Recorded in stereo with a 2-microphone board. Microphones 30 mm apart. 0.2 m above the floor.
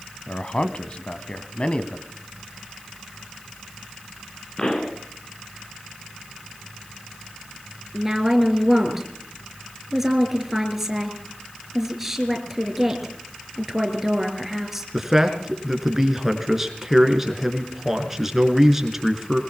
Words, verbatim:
There are haunters about here, many of them. Now I know you won't. It was all I could find to say, as she went through the gate and toward the door of her house. The fact that the bee huntress carries a heavy paunch is no reason to refer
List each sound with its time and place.
0.3 s a man speaking: 40° left (ahead or behind), 1.2 m
4.6 s a pop: 25° left (ahead or behind), 2.5 m
7.9 s a woman speaking: 10° right (ahead or behind), 3.5 m
14.9 s a man speaking: 10° right (ahead or behind), 3 m